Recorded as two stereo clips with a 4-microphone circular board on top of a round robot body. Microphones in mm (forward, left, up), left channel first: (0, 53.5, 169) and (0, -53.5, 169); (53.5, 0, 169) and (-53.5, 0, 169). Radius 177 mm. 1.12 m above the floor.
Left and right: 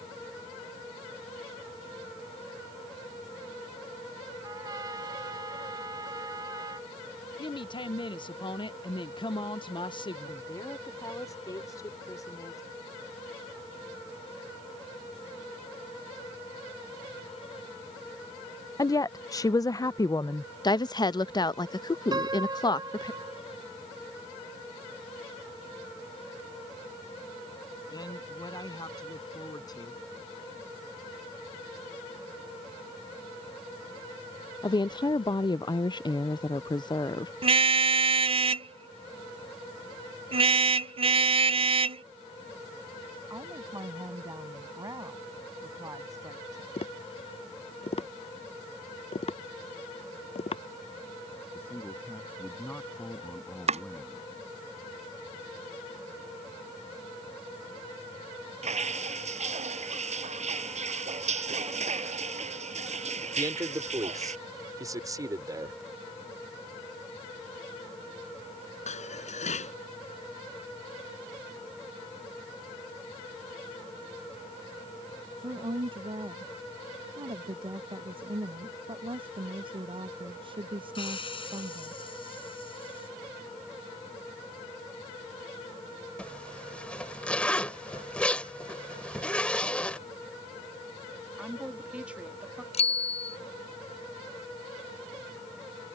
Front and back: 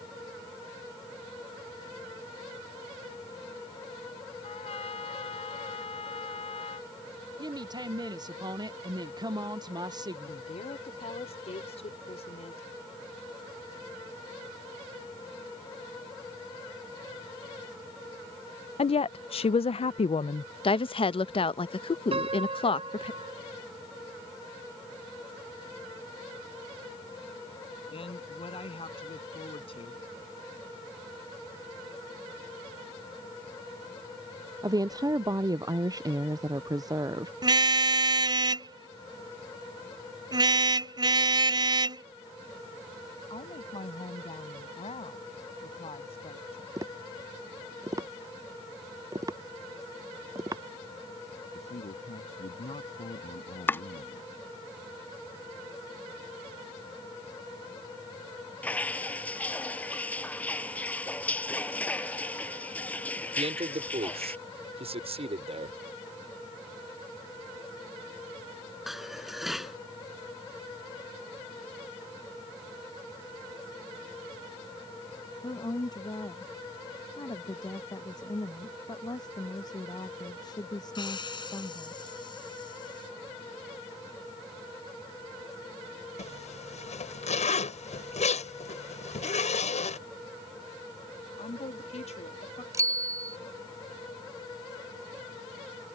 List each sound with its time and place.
4.4 s a trumpet: 35° right
7.4 s a woman speaking: 130° left
10.3 s a woman speaking: 30° left
18.8 s a woman speaking: 30° left
20.6 s a woman speaking: 35° left
22.1 s a piano: 145° right
27.9 s a woman speaking: 35° left
34.6 s a woman speaking: 130° left
37.4 s a car horn: 130° right
43.3 s a woman speaking: 30° right
46.8 s tapping: 120° left
51.5 s a man speaking: 15° left
53.7 s chopping: 75° right
58.6 s dripping: 80° right
63.4 s a man speaking: 150° right
68.9 s dishes clattering: 90° left
75.4 s a woman speaking: 50° right
81.0 s a hiss: 45° left
86.2 s a zipper: 10° left
91.4 s a woman speaking: 10° right
92.7 s a bicycle bell: 115° left